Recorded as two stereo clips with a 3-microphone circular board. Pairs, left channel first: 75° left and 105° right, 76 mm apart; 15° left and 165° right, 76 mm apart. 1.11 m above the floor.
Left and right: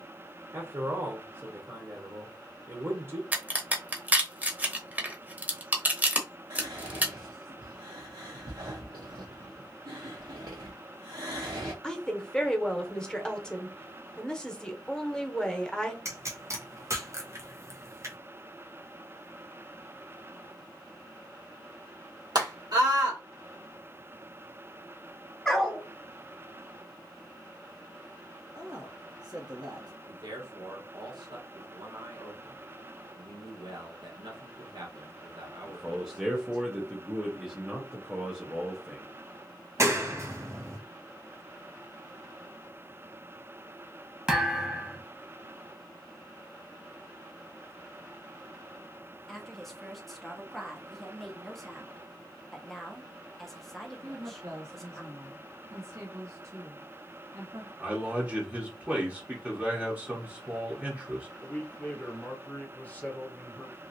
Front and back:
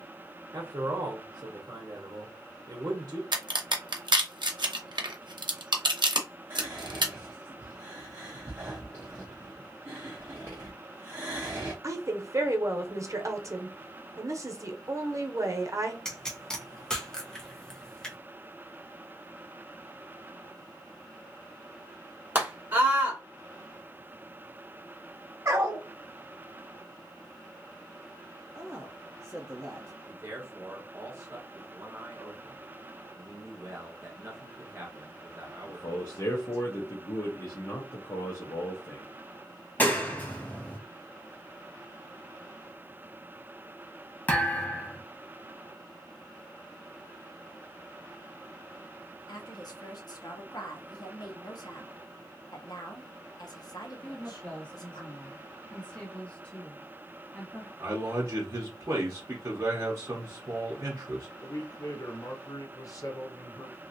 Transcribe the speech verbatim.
After all, said the kind animal, it wouldn't do... I think very well of Mister Elton, and this is the only way I... Ah! Ow! Oh, said the lad. Therefore, all slept with one eye open, and we knew well that nothing could happen without our... Follows therefore that the good is not the cause of all things. After his first startled cry, he had made no sound. But now, as he sighted much bells in summer, and stables too. I lodge at his place because I have some small interest. A week later, Marguerite was settled in her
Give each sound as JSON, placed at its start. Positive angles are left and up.
{"t": 0.5, "sound": "a man speaking", "azimuth_deg": -145, "distance_m": 0.9}
{"t": 3.3, "sound": "a crack", "azimuth_deg": -175, "distance_m": 0.7}
{"t": 6.5, "sound": "whispering", "azimuth_deg": -105, "distance_m": 0.6}
{"t": 11.8, "sound": "a woman speaking", "azimuth_deg": 155, "distance_m": 0.8}
{"t": 16.1, "sound": "a pop", "azimuth_deg": -65, "distance_m": 0.8}
{"t": 22.4, "sound": "a scream", "azimuth_deg": -105, "distance_m": 1.3}
{"t": 25.4, "sound": "a dog barking", "azimuth_deg": 160, "distance_m": 1.1}
{"t": 28.5, "sound": "a man speaking", "azimuth_deg": -120, "distance_m": 1.2}
{"t": 30.1, "sound": "a man speaking", "azimuth_deg": -115, "distance_m": 1.5}
{"t": 35.7, "sound": "a man speaking", "azimuth_deg": -20, "distance_m": 0.8}
{"t": 39.8, "sound": "a clap", "azimuth_deg": -50, "distance_m": 1.0}
{"t": 44.3, "sound": "a thud", "azimuth_deg": -30, "distance_m": 1.1}
{"t": 49.3, "sound": "a woman speaking", "azimuth_deg": -15, "distance_m": 0.9}
{"t": 54.0, "sound": "a woman speaking", "azimuth_deg": -60, "distance_m": 1.6}
{"t": 57.8, "sound": "a man speaking", "azimuth_deg": -170, "distance_m": 0.8}
{"t": 61.4, "sound": "a man speaking", "azimuth_deg": 10, "distance_m": 1.0}